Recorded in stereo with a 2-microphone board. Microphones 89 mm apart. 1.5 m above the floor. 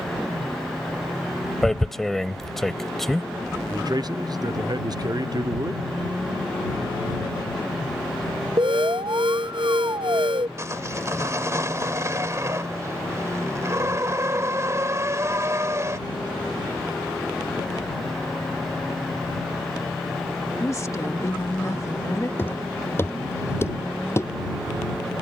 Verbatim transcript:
Paper tearing, take two. The traces that the head was carried through the wood. Still behind nothing, would it?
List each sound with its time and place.
1.6 s tearing paper: 5° left (ahead or behind)
3.7 s a man speaking: 50° right (ahead or behind)
8.6 s an alarm: 60° right (ahead or behind)
10.6 s sawing: 35° right (ahead or behind)
20.6 s a woman speaking: 35° left (ahead or behind)
22.4 s footsteps: 25° left (ahead or behind); by 24.3 s 35° left (ahead or behind)